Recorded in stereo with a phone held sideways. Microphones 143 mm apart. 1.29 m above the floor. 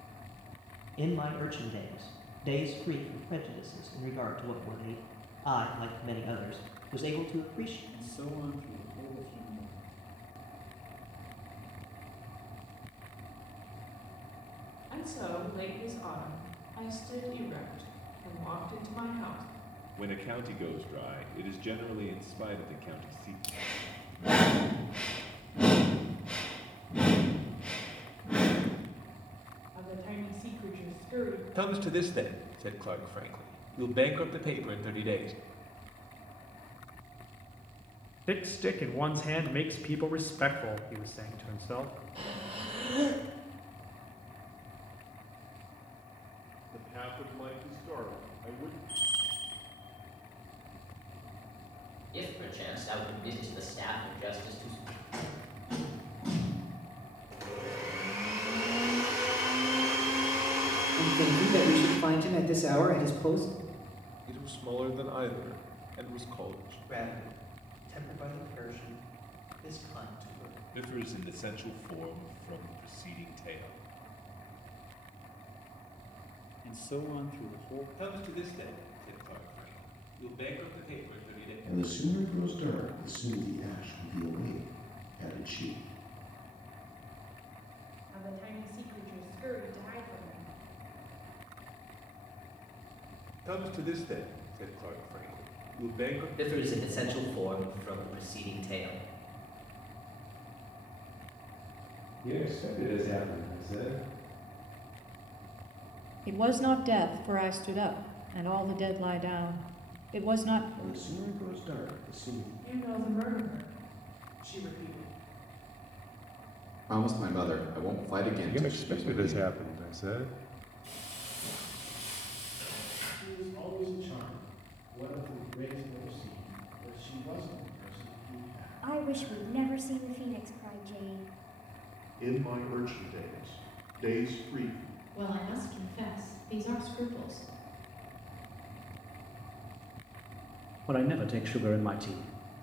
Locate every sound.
1.0 s a man speaking: 55° left (ahead or behind), 0.7 m
7.9 s a man speaking: 35° left (ahead or behind), 2 m
14.9 s a woman speaking: 30° left (ahead or behind), 3 m
20.0 s a man speaking: 70° right (ahead or behind), 0.6 m
23.4 s breathing: 5° left (ahead or behind), 0.7 m
29.8 s a woman speaking: 45° right (ahead or behind), 1.8 m
31.6 s a man speaking: 35° right (ahead or behind), 0.9 m
38.3 s a man speaking: 10° left (ahead or behind), 0.6 m
42.1 s breathing: 40° right (ahead or behind), 1.1 m
46.7 s a man speaking: centre (ahead or behind), 1.6 m
48.9 s a bell: 75° left (ahead or behind), 5 m
52.1 s a man speaking: 25° left (ahead or behind), 4.5 m
54.9 s tape being pulled: 5° left (ahead or behind), 5.5 m
57.3 s a blender: 20° right (ahead or behind), 1.6 m
61.0 s a man speaking: 10° left (ahead or behind), 2.5 m
64.3 s a man speaking: 30° right (ahead or behind), 1.1 m
66.9 s a man speaking: 10° left (ahead or behind), 4 m
70.7 s a man speaking: 75° left (ahead or behind), 1.1 m
76.6 s a man speaking: 65° left (ahead or behind), 0.8 m
78.0 s a man speaking: 55° left (ahead or behind), 2 m
81.7 s a man speaking: 80° left, 5.5 m
88.1 s a woman speaking: 25° right (ahead or behind), 4 m
93.5 s a man speaking: 25° right (ahead or behind), 1.9 m
96.4 s a man speaking: 10° left (ahead or behind), 3.5 m
102.2 s a man speaking: 85° left, 2 m
106.3 s a woman speaking: 65° right (ahead or behind), 0.7 m
110.8 s a man speaking: 45° right (ahead or behind), 1.0 m
112.6 s a woman speaking: 15° left (ahead or behind), 4 m
116.9 s a man speaking: 25° right (ahead or behind), 2 m
118.5 s a man speaking: 25° right (ahead or behind), 0.5 m
120.8 s frying: 45° left (ahead or behind), 4.5 m
123.2 s a man speaking: 30° left (ahead or behind), 5.5 m
128.8 s a woman speaking: 55° right (ahead or behind), 1.2 m
132.2 s a man speaking: 60° right (ahead or behind), 1.5 m
135.2 s a woman speaking: 55° left (ahead or behind), 5 m
140.9 s a man speaking: 5° right (ahead or behind), 0.7 m